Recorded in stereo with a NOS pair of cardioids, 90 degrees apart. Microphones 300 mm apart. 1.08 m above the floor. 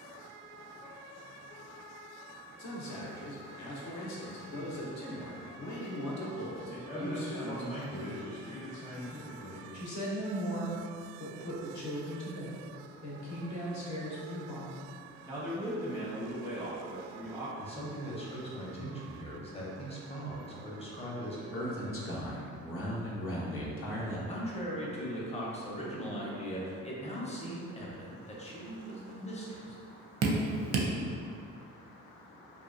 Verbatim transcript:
Some savages, as for instance those of Timor, may want to hold it. She said no more, but put the children to bed, then came downstairs with her father. Now there lived a man a little way off, three oxen. Something that shows my attention here is that these frogs are described as earth and sky, round and round the entire land. Contrary to Lecoq's original idea, it now seemed evident that she was listening.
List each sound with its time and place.
2.6 s a man speaking: 70° left, 0.7 m
6.7 s a man speaking: 30° left, 0.8 m
9.7 s a woman speaking: 70° left, 0.8 m
15.3 s a man speaking: 10° right, 0.6 m
17.6 s a man speaking: 20° left, 0.7 m
21.5 s a man speaking: 45° left, 0.7 m
24.3 s a man speaking: 20° left, 0.7 m
30.2 s dripping: 60° right, 0.5 m